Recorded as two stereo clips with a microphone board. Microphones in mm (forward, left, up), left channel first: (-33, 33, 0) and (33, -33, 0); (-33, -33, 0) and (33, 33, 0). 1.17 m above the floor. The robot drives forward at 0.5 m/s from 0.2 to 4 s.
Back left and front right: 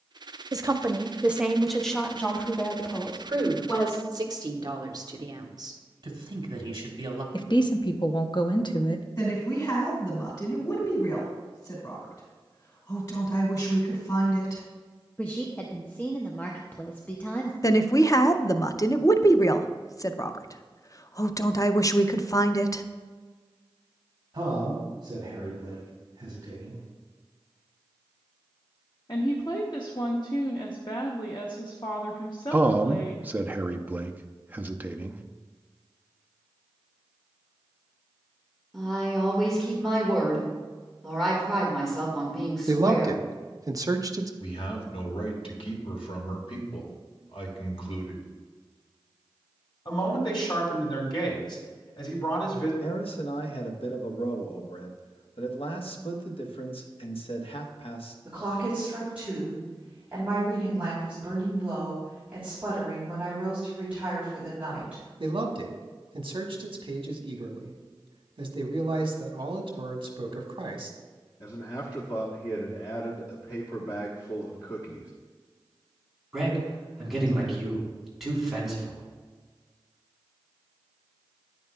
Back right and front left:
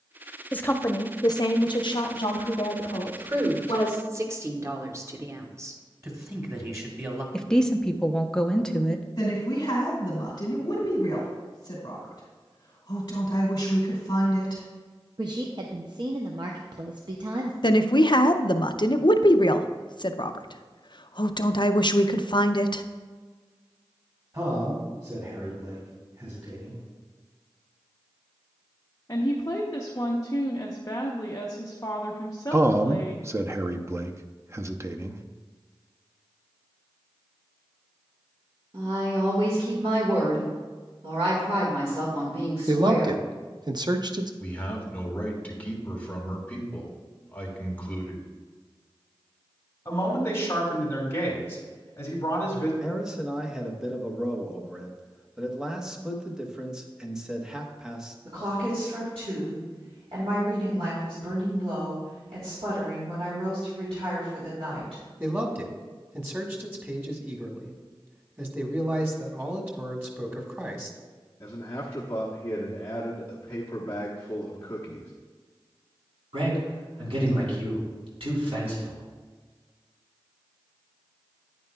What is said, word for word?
His company, the same which had shot Jean Prouvaire the poet, crude was sixteen dollars to the ounce. To think that he should be allowed. If decent people won't go into it. Then if we had the mutton, it would be real, said Robert. Oh, don't I wish we could find it. Brigitte had been seen in the marketplace betimes. Then if we had the mutton, it would be real, said Robert. Oh, don't I wish we could find it. Tom, said Harry Blake, hesitating. And he played this one tune as badly as his father himself Tom, played. said Harry Blake, hesitating. I always keep my word, or I pride myself on being square. They loved it and searched its. We have no right to keep her from her people, I concluded. A moment they sharpened in their gaze as he brought his visit. Harris and I had a bit of a row over it, but at last split the difference and said half past. The clock had struck two, and my reading lamp was burning low and sputtering when I rose to retire for the night. They loved it and searched its pages eagerly, as they realized that all its words spoke of Christ. As an afterthought, he had added a paper bag full of cookies. Greg, I'm getting like you, too fanciful.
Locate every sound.
0.5 s a woman speaking: 70° right, 0.6 m; by 4.0 s 165° right, 1.7 m
3.0 s a woman speaking: 5° right, 1.5 m; by 5.8 s 10° right, 1.0 m
6.0 s a man speaking: 15° right, 1.8 m
7.3 s a woman speaking: 145° left, 0.7 m
9.2 s a woman speaking: straight behind, 2.5 m
15.2 s a woman speaking: 70° left, 0.7 m
17.6 s a woman speaking: 170° right, 0.5 m
24.3 s a man speaking: straight ahead, 3 m
29.1 s a woman speaking: 170° left, 0.8 m
32.5 s a man speaking: 10° left, 0.5 m
38.7 s a woman speaking: 50° left, 1.7 m
42.7 s a man speaking: 5° left, 0.7 m
44.4 s a man speaking: 150° left, 1.7 m
49.9 s a man speaking: 165° left, 2.5 m
52.8 s a man speaking: 125° left, 1.1 m
58.2 s a woman speaking: 30° left, 3.5 m
65.2 s a man speaking: 20° right, 1.5 m
71.4 s a man speaking: 165° left, 1.0 m
76.3 s a man speaking: 40° left, 3.5 m